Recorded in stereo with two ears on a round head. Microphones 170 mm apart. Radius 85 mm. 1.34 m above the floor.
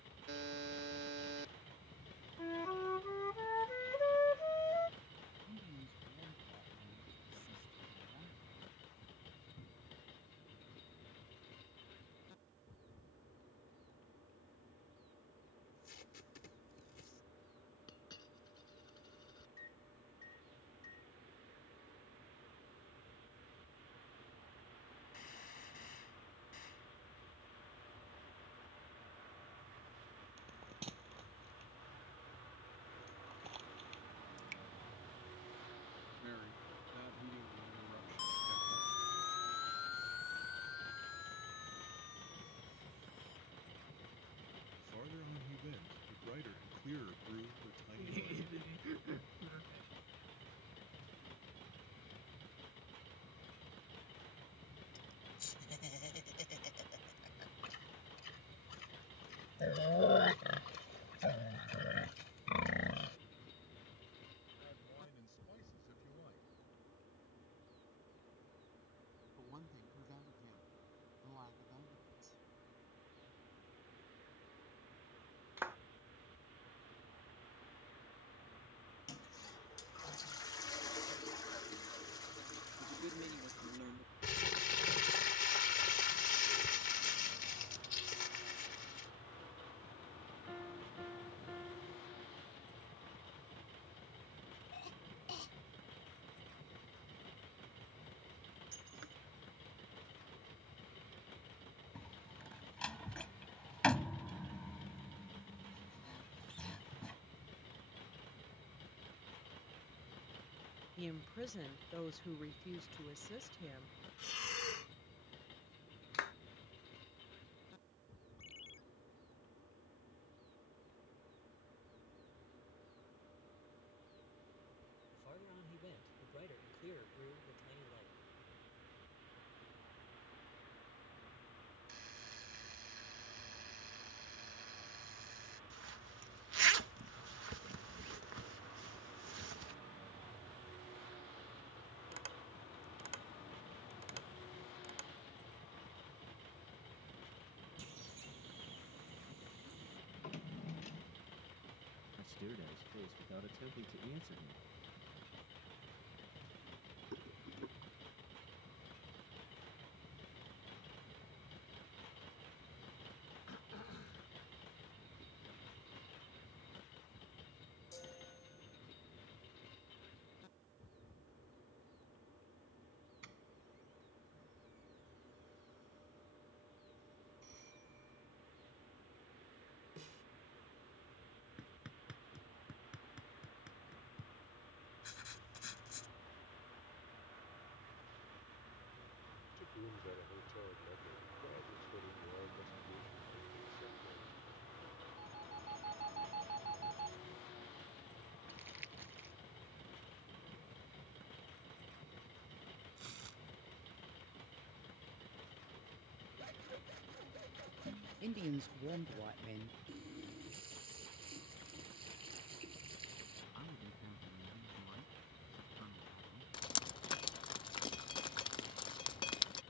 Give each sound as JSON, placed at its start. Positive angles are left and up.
{"t": 0.3, "sound": "a buzzer", "side_deg": -65}
{"t": 2.4, "sound": "a flute", "side_deg": 15}
{"t": 5.5, "sound": "a man speaking", "side_deg": -30}
{"t": 9.6, "sound": "a cupboard door", "side_deg": 55}
{"t": 15.6, "sound": "tape being pulled", "side_deg": 55}
{"t": 17.9, "sound": "a dropped coin", "side_deg": 20}
{"t": 19.6, "sound": "a microwave", "side_deg": 25}
{"t": 25.1, "sound": "a gunshot", "side_deg": 45}
{"t": 30.4, "sound": "a bell", "side_deg": -35}
{"t": 34.4, "sound": "dripping", "side_deg": -45}
{"t": 36.2, "sound": "a man speaking", "side_deg": -60}
{"t": 38.2, "sound": "a siren", "side_deg": 90}
{"t": 44.8, "sound": "a man speaking", "side_deg": -55}
{"t": 48.0, "sound": "laughter", "side_deg": -80}
{"t": 55.0, "sound": "laughter", "side_deg": 50}
{"t": 57.6, "sound": "chewing", "side_deg": 55}
{"t": 64.6, "sound": "a man speaking", "side_deg": 65}
{"t": 69.4, "sound": "a woman speaking", "side_deg": -20}
{"t": 75.6, "sound": "a clap", "side_deg": -10}
{"t": 79.1, "sound": "a toilet flushing", "side_deg": 20}
{"t": 82.8, "sound": "a man speaking", "side_deg": -65}
{"t": 84.2, "sound": "crumpling", "side_deg": 45}
{"t": 90.5, "sound": "a piano", "side_deg": -10}
{"t": 94.7, "sound": "a cough", "side_deg": 60}
{"t": 98.7, "sound": "breaking glass", "side_deg": -70}
{"t": 102.0, "sound": "a door slam", "side_deg": 5}
{"t": 111.0, "sound": "a woman speaking", "side_deg": 0}
{"t": 114.2, "sound": "breathing", "side_deg": 90}
{"t": 116.1, "sound": "a clap", "side_deg": 55}
{"t": 118.4, "sound": "a ringtone", "side_deg": 30}
{"t": 125.1, "sound": "a man speaking", "side_deg": 35}
{"t": 131.9, "sound": "a buzzer", "side_deg": -50}
{"t": 135.7, "sound": "a zipper", "side_deg": -70}
{"t": 142.1, "sound": "tapping", "side_deg": -35}
{"t": 147.8, "sound": "a bird", "side_deg": -70}
{"t": 150.1, "sound": "a drawer", "side_deg": 40}
{"t": 152.2, "sound": "a man speaking", "side_deg": -60}
{"t": 157.1, "sound": "a rattle", "side_deg": -65}
{"t": 163.5, "sound": "throat clearing", "side_deg": 85}
{"t": 167.9, "sound": "a chime", "side_deg": 15}
{"t": 173.2, "sound": "a doorbell", "side_deg": -65}
{"t": 180.0, "sound": "a snare drum", "side_deg": -40}
{"t": 181.6, "sound": "hammering", "side_deg": -5}
{"t": 185.0, "sound": "writing", "side_deg": 85}
{"t": 189.4, "sound": "a man speaking", "side_deg": 50}
{"t": 195.2, "sound": "a phone ringing", "side_deg": -35}
{"t": 198.5, "sound": "crumpling", "side_deg": -10}
{"t": 203.0, "sound": "tearing paper", "side_deg": -70}
{"t": 206.4, "sound": "scissors", "side_deg": -55}
{"t": 208.2, "sound": "a man speaking", "side_deg": -45}
{"t": 209.9, "sound": "a running tap", "side_deg": -30}
{"t": 213.5, "sound": "a man speaking", "side_deg": -85}
{"t": 216.5, "sound": "dripping", "side_deg": 25}